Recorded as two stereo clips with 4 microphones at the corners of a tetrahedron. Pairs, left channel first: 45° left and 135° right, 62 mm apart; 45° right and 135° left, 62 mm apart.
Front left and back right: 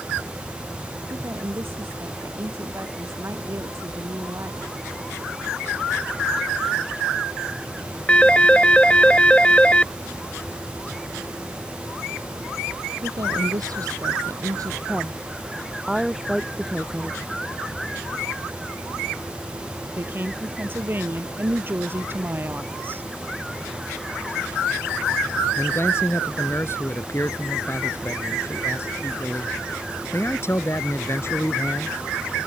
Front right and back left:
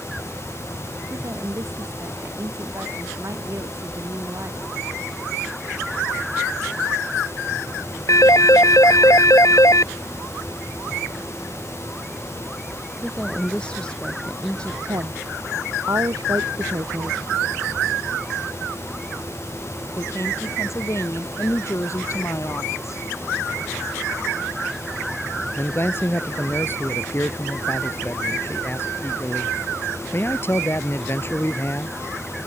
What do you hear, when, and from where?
1.1 s a woman speaking: straight behind
8.1 s a phone ringing: 25° right
13.0 s a woman speaking: 115° right
14.8 s a woman speaking: 140° left
20.0 s a woman speaking: 80° right
25.6 s a man speaking: 5° left